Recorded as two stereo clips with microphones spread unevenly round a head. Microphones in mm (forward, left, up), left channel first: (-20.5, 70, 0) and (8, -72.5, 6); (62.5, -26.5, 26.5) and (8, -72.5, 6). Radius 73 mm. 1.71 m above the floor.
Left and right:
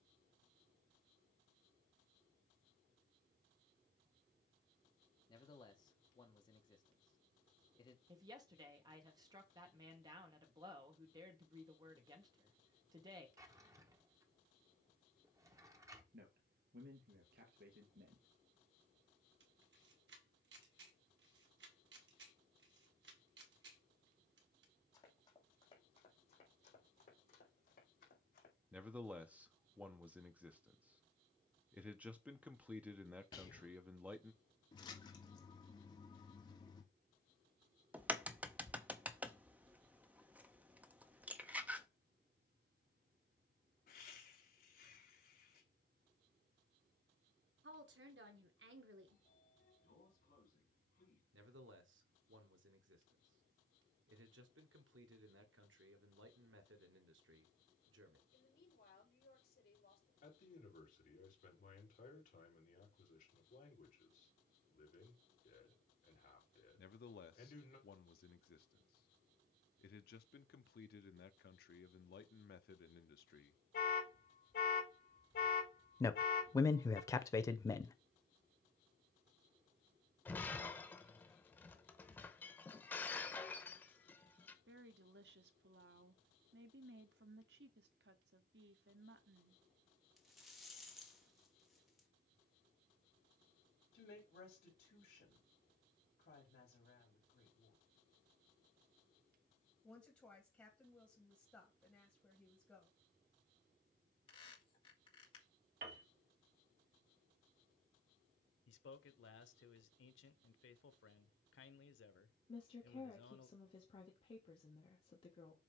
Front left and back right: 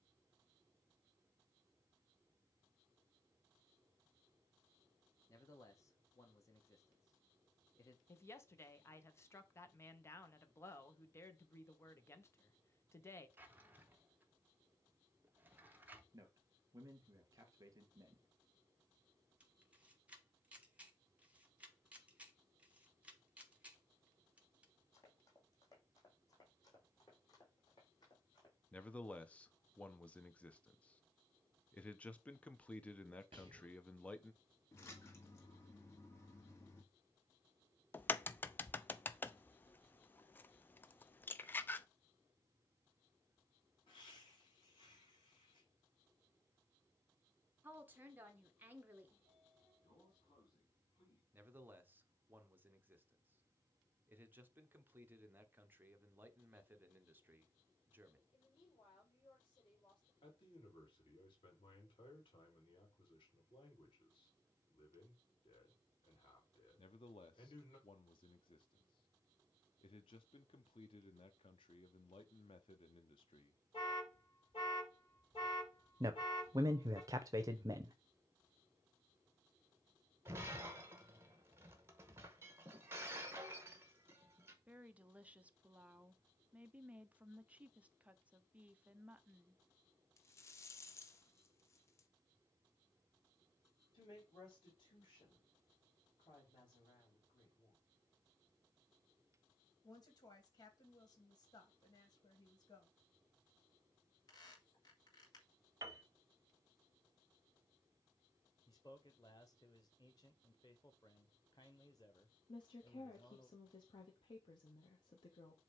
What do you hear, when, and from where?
5.3 s a man speaking: 45° left, 1.0 m
8.1 s a woman speaking: 15° right, 1.2 m
13.4 s a drawer: 70° right, 0.8 m
16.1 s a man speaking: 100° right, 2.5 m
19.4 s a camera shutter: 65° right, 1.8 m
24.9 s running footsteps: 35° left, 3 m; by 28.6 s 75° left, 4.5 m
28.7 s a man speaking: 5° right, 0.7 m
33.3 s whispering: 160° left, 0.6 m
34.7 s a splash: 45° left, 1.3 m
37.9 s a crack: straight ahead, 0.5 m
43.9 s laughter: 65° left, 4 m
47.6 s a woman speaking: 75° right, 1.6 m
49.1 s a sliding door: 70° left, 4.5 m
51.3 s a man speaking: 75° right, 1.2 m
58.3 s a woman speaking: 75° left, 4 m
60.2 s a man speaking: 60° left, 3 m
66.8 s a man speaking: 70° left, 0.6 m
73.7 s an alarm: 70° left, 4.5 m
76.0 s a man speaking: 160° left, 0.6 m
80.2 s breaking glass: 165° left, 0.8 m
84.7 s a woman speaking: 65° right, 0.8 m
90.2 s a rattle: 10° left, 1.0 m
93.9 s a woman speaking: 75° left, 3.5 m
99.8 s a woman speaking: 20° left, 2.0 m
104.3 s a squeak: 45° left, 1.9 m
105.8 s a piano: 90° right, 1.6 m
108.7 s a man speaking: 105° left, 0.9 m
112.5 s a woman speaking: 45° left, 1.0 m